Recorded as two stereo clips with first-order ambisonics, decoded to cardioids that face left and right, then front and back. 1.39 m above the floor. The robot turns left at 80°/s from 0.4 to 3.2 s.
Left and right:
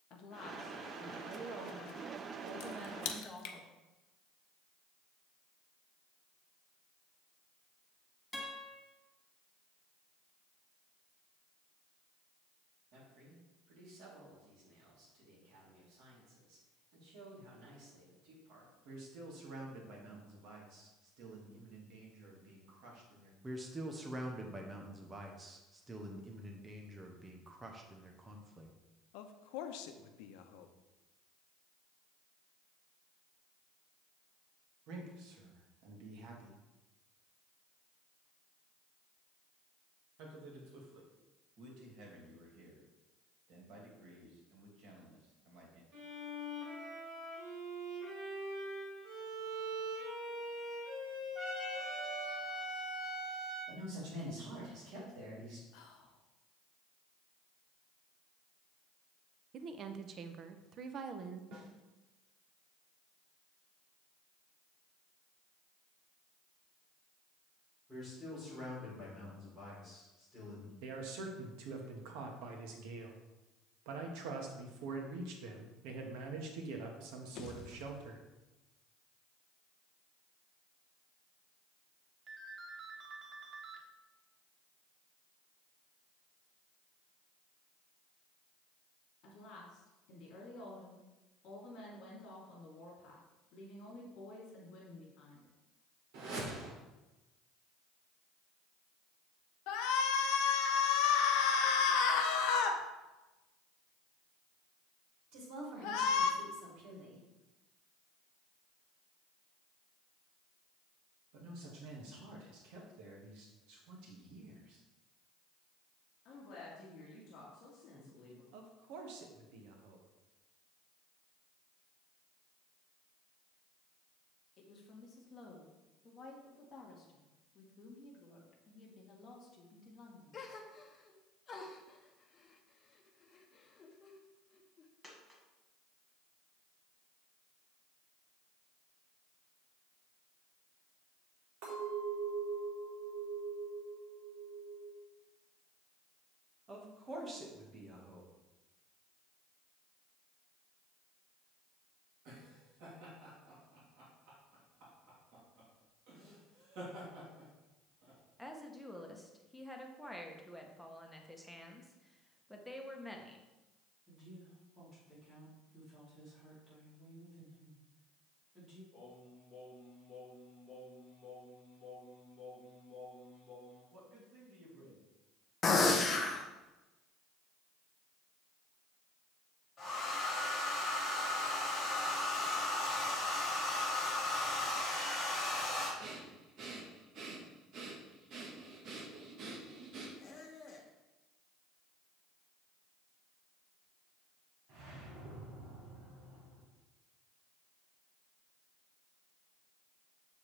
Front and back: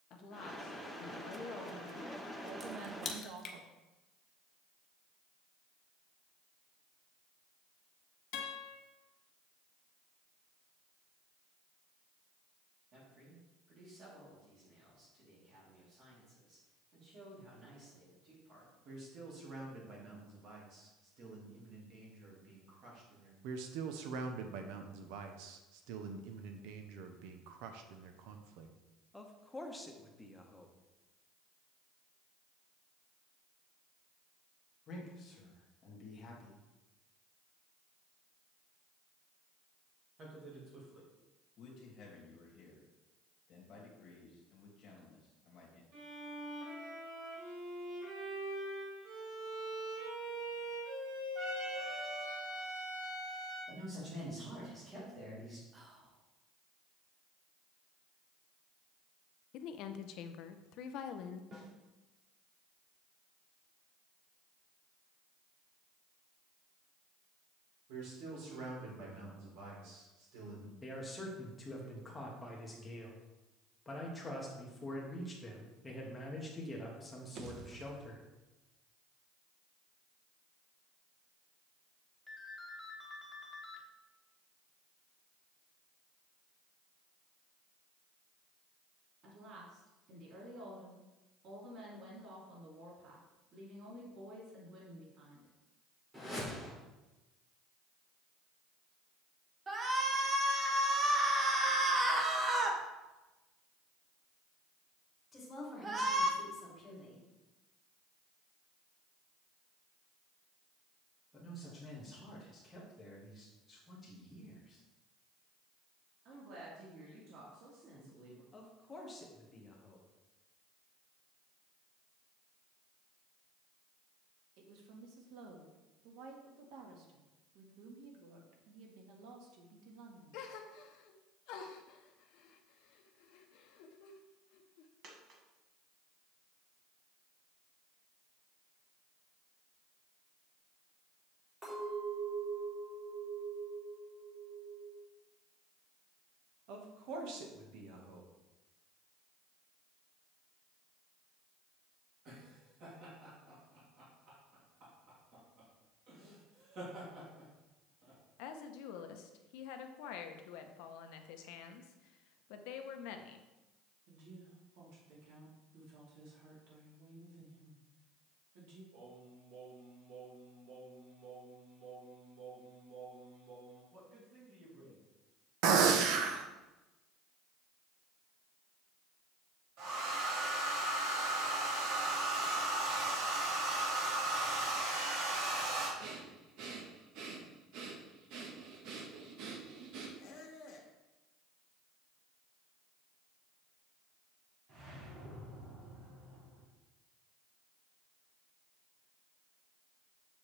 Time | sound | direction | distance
0.1 | a woman speaking | 45° left | 1.2 m
2.6 | a crack | 105° left | 0.8 m
8.3 | a guitar | 10° left | 1.7 m
12.9 | a man speaking | 125° right | 3.5 m
18.9 | a man speaking | 125° right | 2 m
23.4 | a man speaking | 165° right | 0.8 m
29.1 | a man speaking | 85° left | 0.8 m
34.9 | a man speaking | 60° right | 1.8 m
40.2 | a man speaking | 115° right | 1.8 m
41.6 | a man speaking | 55° right | 2 m
45.9 | a violin | 140° right | 3 m
51.4 | a trumpet | 150° right | 1.7 m
53.7 | a man speaking | 110° right | 4 m
55.7 | whispering | 105° left | 1.4 m
59.5 | a woman speaking | 35° right | 0.6 m
61.5 | a snare drum | 125° right | 1.9 m
67.9 | a man speaking | 175° right | 4 m
70.8 | a man speaking | 80° right | 1.5 m
77.3 | a pop | 135° left | 0.8 m
82.3 | a ringtone | 75° right | 1.0 m
89.2 | a woman speaking | 130° left | 3 m
96.1 | a whoosh | 105° right | 2.5 m
99.7 | a shout | 105° left | 1.2 m
105.3 | a woman speaking | 80° right | 2.5 m
111.3 | a man speaking | 90° right | 1.7 m
116.2 | a woman speaking | 140° left | 1.9 m
118.5 | a man speaking | 75° right | 1.5 m
124.6 | a woman speaking | 155° left | 1.6 m
130.3 | a gasp | 25° left | 0.8 m
135.0 | a dropped coin | 170° right | 1.5 m
141.6 | a clink | 100° right | 4 m
146.7 | a man speaking | 160° right | 1.6 m
152.2 | laughter | 130° right | 3 m
158.4 | a woman speaking | straight ahead | 0.9 m
164.1 | a woman speaking | 170° right | 3.5 m
168.9 | singing | 155° left | 2.5 m
173.9 | a man speaking | 140° right | 4 m
175.6 | a gunshot | 160° left | 0.8 m
179.8 | a hair dryer | 170° left | 3 m
186.0 | breathing | 145° right | 1.2 m
190.2 | a squeak | 35° left | 1.2 m
194.7 | a whoosh | 130° right | 4 m